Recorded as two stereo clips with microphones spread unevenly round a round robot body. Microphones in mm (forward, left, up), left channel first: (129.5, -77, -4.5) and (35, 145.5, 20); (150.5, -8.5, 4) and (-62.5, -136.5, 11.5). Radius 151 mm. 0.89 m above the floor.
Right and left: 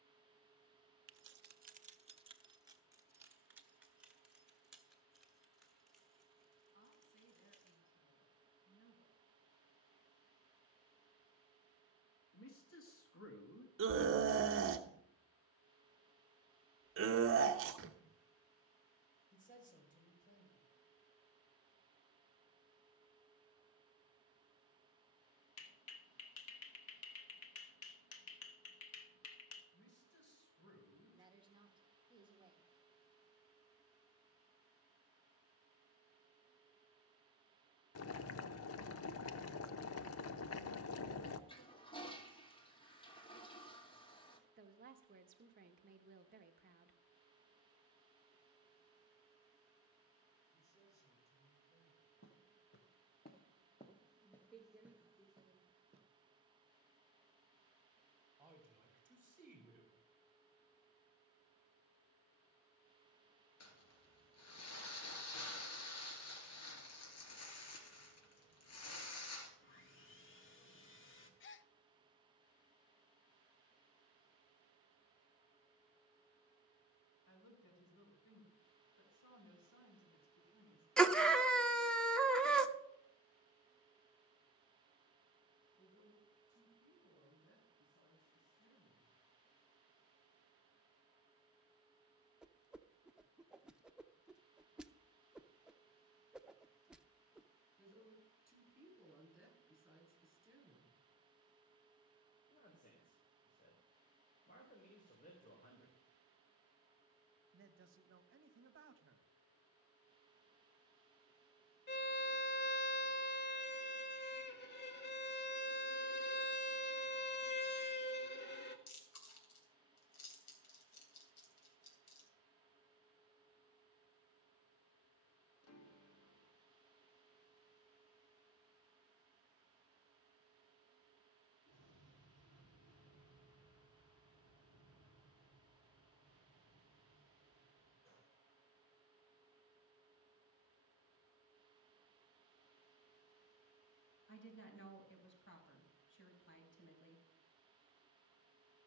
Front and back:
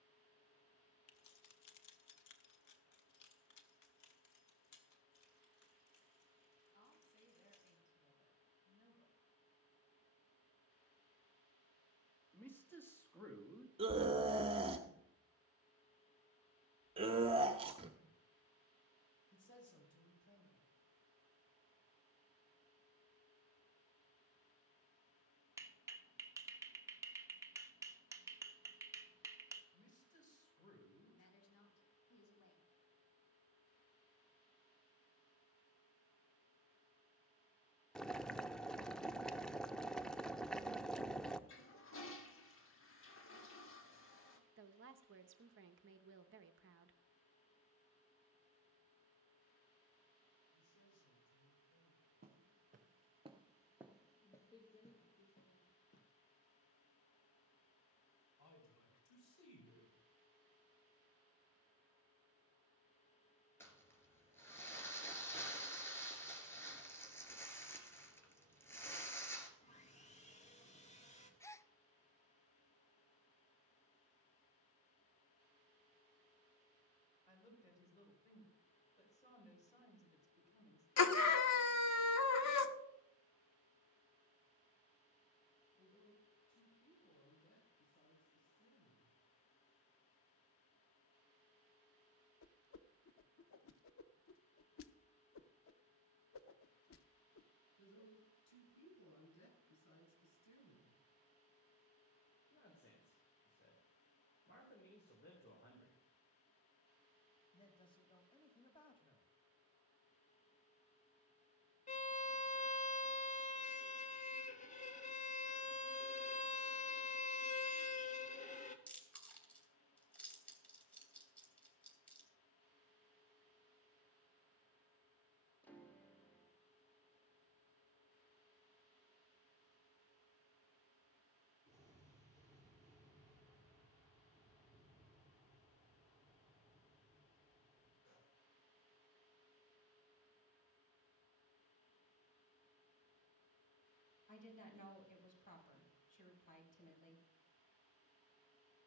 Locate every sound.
1.1 s keys jangling: 75° left, 0.6 m; by 7.7 s 20° left, 4 m
6.7 s a woman speaking: 30° right, 5.5 m
12.3 s a man speaking: 50° right, 1.7 m
13.8 s a scream: 145° left, 0.9 m
19.3 s a man speaking: 10° right, 4.5 m
25.6 s a clap: 70° right, 1.2 m
29.7 s a man speaking: 30° right, 5 m
31.1 s a woman speaking: 40° left, 1.5 m
38.0 s boiling: 55° right, 0.6 m
41.5 s a toilet flushing: straight ahead, 2 m
44.6 s a woman speaking: 170° left, 0.7 m
50.5 s a man speaking: 10° left, 8.5 m
52.2 s footsteps: 105° right, 1.4 m; by 56.1 s 60° left, 1.3 m
58.4 s a man speaking: 30° left, 3 m
63.6 s crumpling: 50° right, 3 m
69.6 s sawing: 30° right, 1.8 m
71.4 s a gasp: 45° right, 0.5 m
77.3 s a woman speaking: 30° right, 5 m
81.0 s a scream: 20° left, 1.7 m
85.8 s a woman speaking: 25° right, 5.5 m
92.4 s a whoosh: 30° left, 0.5 m
97.8 s a woman speaking: 25° left, 8 m
102.5 s a man speaking: 10° right, 3.5 m
107.5 s a man speaking: 95° left, 1.3 m
111.9 s a violin: 25° right, 1.4 m
118.9 s chewing: 55° right, 3 m
125.6 s a piano: 50° right, 1.4 m
131.7 s an explosion: 45° right, 5 m
138.0 s a gunshot: 10° left, 9 m
144.3 s a woman speaking: 25° right, 4.5 m